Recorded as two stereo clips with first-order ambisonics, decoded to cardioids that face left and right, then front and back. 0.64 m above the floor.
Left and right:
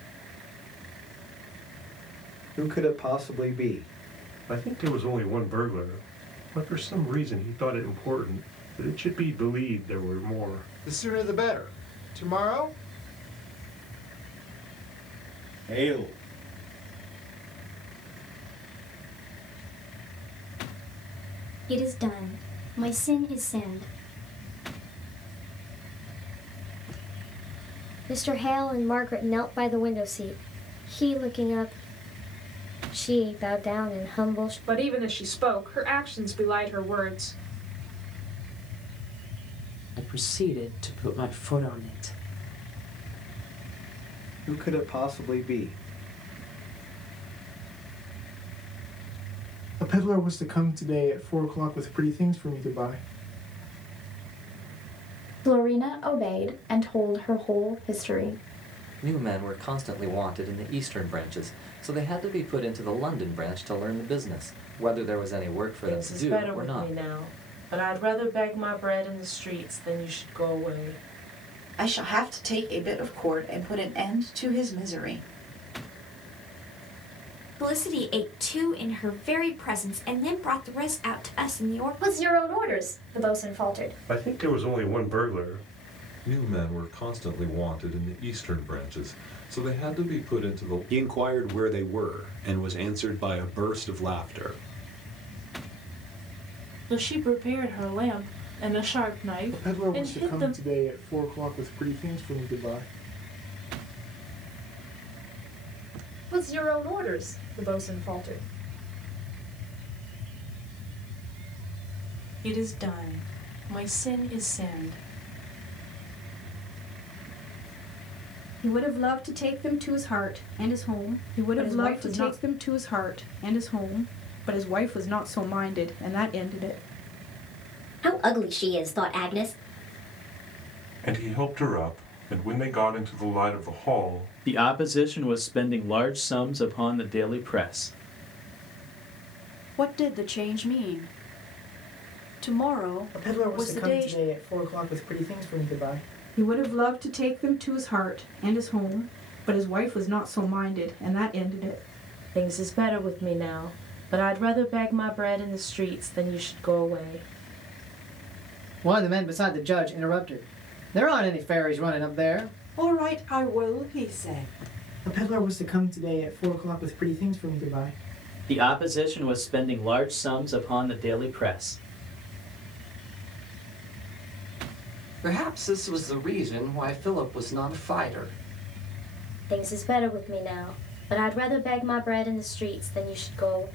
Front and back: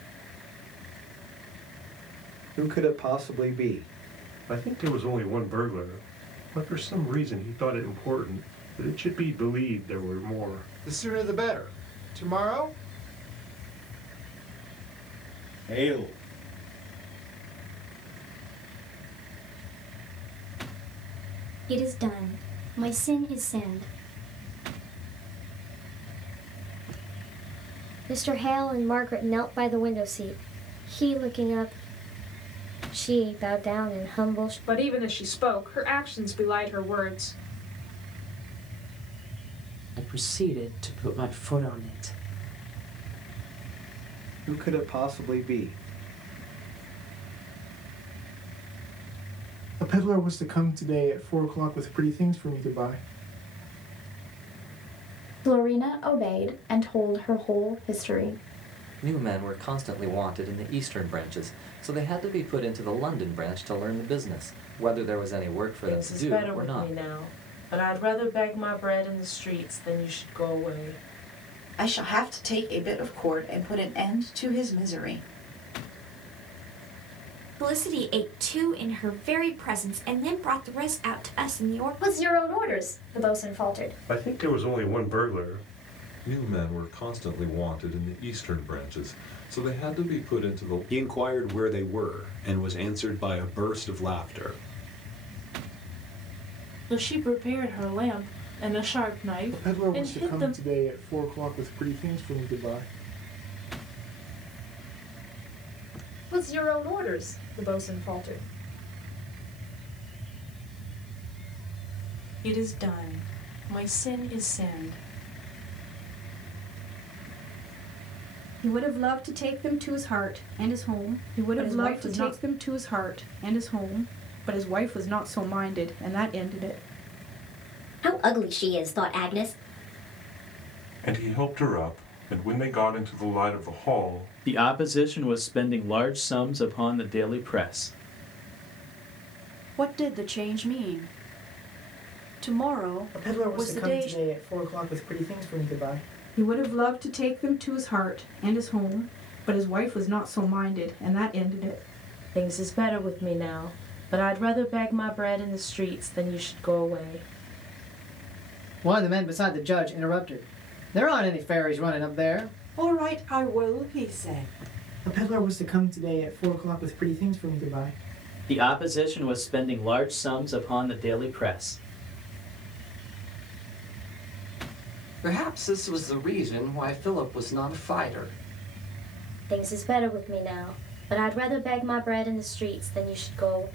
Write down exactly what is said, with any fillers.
Who could it possibly be? I think there was only one burglar, but for some reason he thought it important that it should be believed there were more. The sooner the better. Tomorrow? Hail. It is done. My sin is sinned. Mister Hale and Margaret knelt by the window seat. He looking up, she bowed down in humble... But even as she spoke, her actions belied her words. I proceeded to put my foot on it. Who could it possibly be? A peddler was to come today at four o'clock with pretty things for me to buy. Florina obeyed and told her whole history. New men were constantly wanted in the eastern branches, so they had to be put into the London branch to learn the business, whether there was any work for them to do or not. It's better with me now, but I'd rather beg my bread in the streets than you should go away. I shall have to take a bit of cord and put an end to his misery. Felicity ate two in her very presence and then brought the rest out to us in the order. What's your own orders? The boatswain faltered. I think there was only one burglar. New men were constantly wanted in the eastern branches, so they had to be put into the... He inquired where they were and was answered by a burst of laughter. So she prepared her lamp and a sharp knife. The peddler was to come them. today at four o'clock with pretty things for me to buy. What's your own orders? The boatswain faltered. It is done. My sin is sinned. He would have loved to take them to his heart and his home. He would have loved to take not... them to his heart and his home, but his wife was not so minded, and that ended it. How ugly she is, thought Agnes. And he helped her up, and when they got into the light of the hall... The opposition was spending large sums upon the daily press. What did the change mean? Tomorrow a peddler was, was to the come day today at four o'clock with pretty things for me to buy. He would have loved to take them to his heart and his home, but his wife was not so minded, and that ended it. Things is better with me now, but I'd rather beg my bread in the streets than you should go away. One of the men beside the judge interrupted. There aren't any fairies running up there. All right, I will, he said. A peddler was to come today at four o'clock with pretty things for me to buy. The opposition was spending large sums upon the daily press. Perhaps this was the reason why Philip was not a fighter. Things is better with me now, but I'd rather beg my bread in the streets than you should go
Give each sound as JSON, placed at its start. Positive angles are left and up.
{"t": 2.6, "sound": "a man speaking", "azimuth_deg": 180, "distance_m": 1.1}
{"t": 4.5, "sound": "a man speaking", "azimuth_deg": -130, "distance_m": 1.4}
{"t": 10.9, "sound": "a woman speaking", "azimuth_deg": 110, "distance_m": 0.9}
{"t": 15.7, "sound": "a man speaking", "azimuth_deg": -25, "distance_m": 0.9}
{"t": 21.7, "sound": "a woman speaking", "azimuth_deg": -165, "distance_m": 1.0}
{"t": 28.1, "sound": "a woman speaking", "azimuth_deg": 150, "distance_m": 0.5}
{"t": 34.7, "sound": "a woman speaking", "azimuth_deg": -20, "distance_m": 1.7}
{"t": 40.0, "sound": "a woman speaking", "azimuth_deg": 110, "distance_m": 0.8}
{"t": 44.5, "sound": "a man speaking", "azimuth_deg": 150, "distance_m": 0.9}
{"t": 49.8, "sound": "a man speaking", "azimuth_deg": 165, "distance_m": 1.5}
{"t": 55.5, "sound": "a woman speaking", "azimuth_deg": 30, "distance_m": 1.1}
{"t": 59.0, "sound": "a man speaking", "azimuth_deg": -150, "distance_m": 0.8}
{"t": 65.9, "sound": "a woman speaking", "azimuth_deg": -40, "distance_m": 1.6}
{"t": 71.8, "sound": "a woman speaking", "azimuth_deg": -35, "distance_m": 1.8}
{"t": 77.6, "sound": "a woman speaking", "azimuth_deg": 155, "distance_m": 1.3}
{"t": 82.0, "sound": "a woman speaking", "azimuth_deg": -45, "distance_m": 1.4}
{"t": 84.1, "sound": "a man speaking", "azimuth_deg": -25, "distance_m": 2.0}
{"t": 86.2, "sound": "a man speaking", "azimuth_deg": 5, "distance_m": 2.0}
{"t": 90.9, "sound": "a man speaking", "azimuth_deg": -70, "distance_m": 0.8}
{"t": 96.9, "sound": "a woman speaking", "azimuth_deg": -95, "distance_m": 0.9}
{"t": 99.5, "sound": "a man speaking", "azimuth_deg": -160, "distance_m": 0.8}
{"t": 106.3, "sound": "a woman speaking", "azimuth_deg": -40, "distance_m": 2.0}
{"t": 112.4, "sound": "a woman speaking", "azimuth_deg": 5, "distance_m": 1.6}
{"t": 118.6, "sound": "a woman speaking", "azimuth_deg": 170, "distance_m": 1.5}
{"t": 121.4, "sound": "a woman speaking", "azimuth_deg": 120, "distance_m": 0.6}
{"t": 128.0, "sound": "a woman speaking", "azimuth_deg": 20, "distance_m": 1.1}
{"t": 131.0, "sound": "a man speaking", "azimuth_deg": 15, "distance_m": 1.7}
{"t": 134.5, "sound": "a man speaking", "azimuth_deg": 30, "distance_m": 0.6}
{"t": 139.8, "sound": "a woman speaking", "azimuth_deg": 120, "distance_m": 0.8}
{"t": 143.1, "sound": "a man speaking", "azimuth_deg": 70, "distance_m": 1.1}
{"t": 146.4, "sound": "a woman speaking", "azimuth_deg": -45, "distance_m": 1.0}
{"t": 152.3, "sound": "a woman speaking", "azimuth_deg": -95, "distance_m": 0.6}
{"t": 158.8, "sound": "a man speaking", "azimuth_deg": -40, "distance_m": 0.7}
{"t": 162.8, "sound": "a woman speaking", "azimuth_deg": 115, "distance_m": 1.2}
{"t": 165.1, "sound": "a man speaking", "azimuth_deg": 130, "distance_m": 1.8}
{"t": 168.5, "sound": "a man speaking", "azimuth_deg": -85, "distance_m": 1.0}
{"t": 175.2, "sound": "a woman speaking", "azimuth_deg": -25, "distance_m": 2.0}
{"t": 179.5, "sound": "a woman speaking", "azimuth_deg": 120, "distance_m": 1.3}